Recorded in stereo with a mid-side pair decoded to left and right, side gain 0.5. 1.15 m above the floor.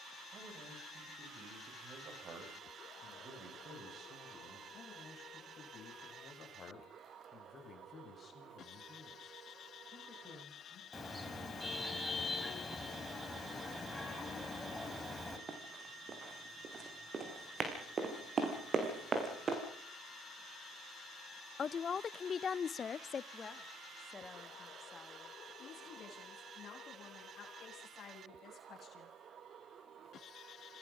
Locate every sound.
0.3 s a man speaking: 55° right, 7.5 m
4.7 s a man speaking: 40° left, 6.5 m
10.9 s a car horn: 10° left, 4.5 m
15.5 s running footsteps: 45° right, 5.5 m
21.6 s a woman speaking: 40° left, 0.6 m
23.3 s a woman speaking: 30° left, 2.5 m
25.6 s a woman speaking: 50° left, 9 m